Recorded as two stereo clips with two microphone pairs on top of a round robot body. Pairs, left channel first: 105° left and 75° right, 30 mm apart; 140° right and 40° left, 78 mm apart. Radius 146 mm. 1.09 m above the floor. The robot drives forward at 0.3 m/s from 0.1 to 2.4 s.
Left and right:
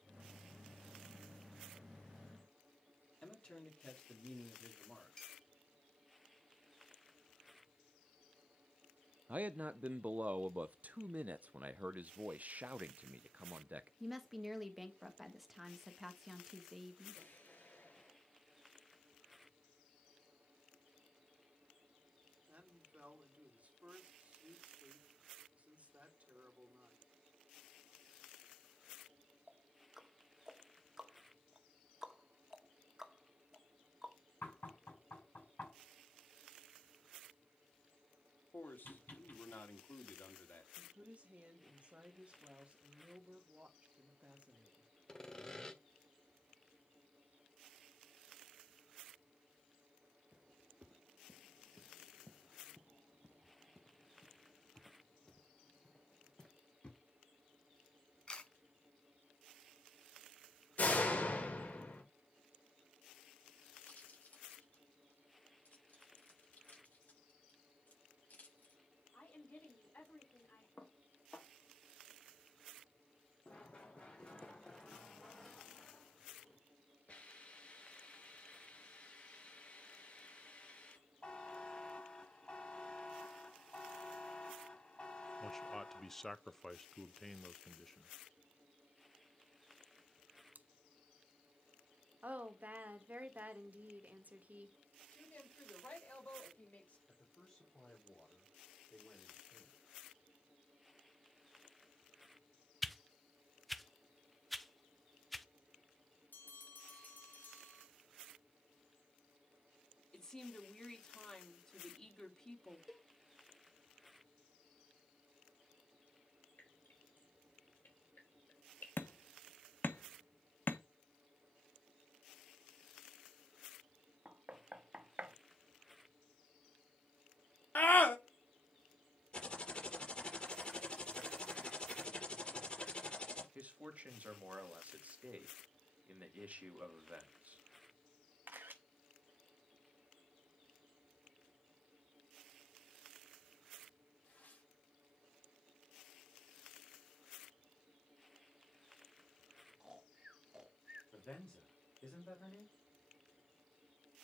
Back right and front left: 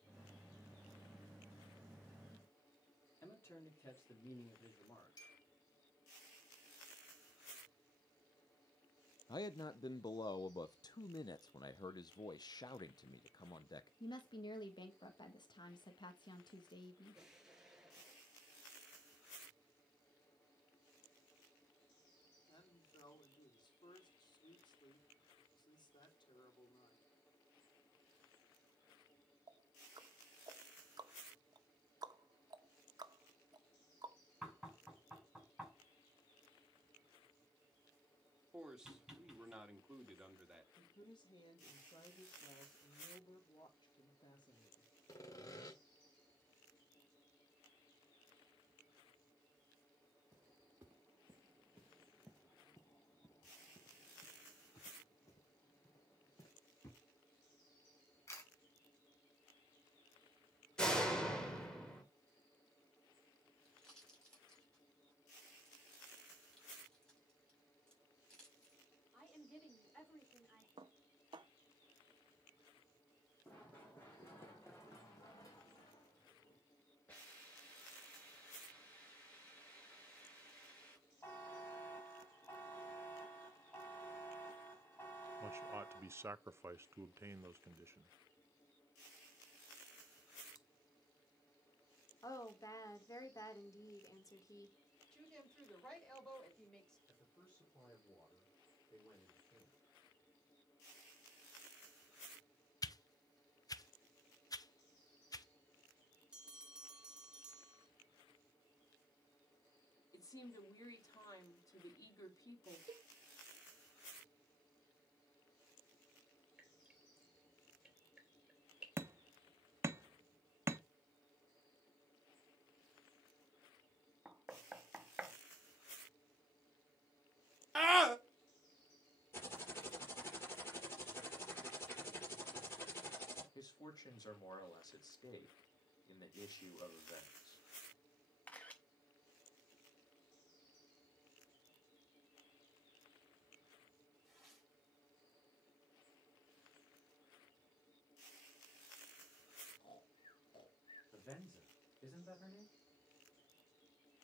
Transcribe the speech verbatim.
Emma turned to catch the meaning of his remark. I had not been below above two minutes when I heard his voice shouting to me to come on deck. You must be nearly bankrupt by this time, said Patsy on Tuesday evening. Adam fell into his first sweet sleep since that terrible night. Of course, we were not included under that. He put his hand inside his blouse and Milburn watched him fascinated. Giving you everything I have. Much ought to be sacrificed to obtain those conditions. Oh, bad, very bad indeed, answered he. Shoot him through the right elbow if he makes... At the first supply of water, they went into camp. It seemed a weary time to the eager people. His fortunes are more or less at stake in the issue of events. Venza, isn't that her name?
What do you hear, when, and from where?
3.2 s a man speaking: 165° left, 2.5 m
5.2 s a clink: 175° right, 3 m
9.3 s a man speaking: 110° right, 0.6 m
14.0 s a woman speaking: 155° right, 1.6 m
17.1 s an explosion: 125° left, 6.5 m
22.5 s a man speaking: 115° right, 3 m
29.5 s ticking: 5° left, 1.0 m
34.4 s knocking: 130° left, 6.5 m
38.5 s a man speaking: 120° left, 2 m
40.8 s a woman speaking: 115° right, 1.9 m
45.1 s sawing: 175° left, 1.5 m
50.3 s footsteps: 20° right, 2 m; by 56.6 s 170° left, 3.5 m
56.8 s a thud: 165° left, 5.5 m
58.3 s a camera shutter: 170° left, 5 m
60.8 s a door slam: 140° left, 3 m
63.6 s a pop: 140° left, 6.5 m
69.1 s a woman speaking: 140° left, 6.5 m
70.8 s dishes clattering: 50° left, 0.8 m
73.5 s running footsteps: 155° left, 3.5 m; by 76.6 s 175° right, 3.5 m
77.1 s a hiss: 150° left, 5 m
81.2 s a buzzer: 160° left, 1.7 m
85.4 s a man speaking: 20° left, 0.8 m
90.5 s chewing: 100° right, 0.9 m
92.2 s a woman speaking: 95° right, 2.5 m
95.1 s a woman speaking: 140° left, 5 m
97.1 s a man speaking: 155° left, 3.5 m
102.8 s a whoosh: 160° right, 1.1 m
106.3 s a bell: 120° left, 1.3 m
110.1 s a woman speaking: straight behind, 3.5 m
112.9 s a cowbell: 15° left, 0.6 m
116.6 s dripping: 125° left, 3.5 m
119.0 s hammering: 95° left, 1.1 m
124.2 s knocking: 30° right, 0.6 m
127.8 s a scream: 130° left, 3 m
129.3 s typing on a keyboard: 160° left, 5.5 m
133.6 s a man speaking: 110° right, 2.5 m
138.5 s a camera shutter: 70° right, 0.7 m
144.2 s tearing paper: 135° left, 7 m
149.8 s snoring: 145° right, 1.0 m
151.1 s a man speaking: 155° left, 3.5 m